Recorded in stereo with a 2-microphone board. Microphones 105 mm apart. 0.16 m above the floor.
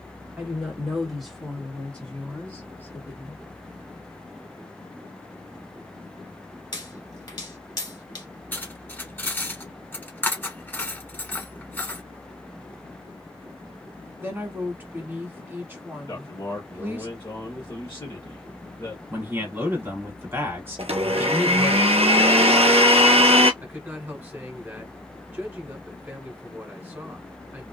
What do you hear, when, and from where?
0.4 s a woman speaking: 10° right (ahead or behind), 1.8 m; by 3.4 s 30° left (ahead or behind), 1.8 m
6.7 s a pop: 40° left (ahead or behind), 1.4 m
8.5 s cutlery clinking: 20° left (ahead or behind), 0.9 m
14.2 s a woman speaking: 20° right (ahead or behind), 1.1 m
16.1 s a man speaking: 30° left (ahead or behind), 1.4 m
19.1 s a man speaking: 20° right (ahead or behind), 1.7 m
20.8 s a blender: 80° right, 0.6 m
23.6 s a man speaking: 20° right (ahead or behind), 1.4 m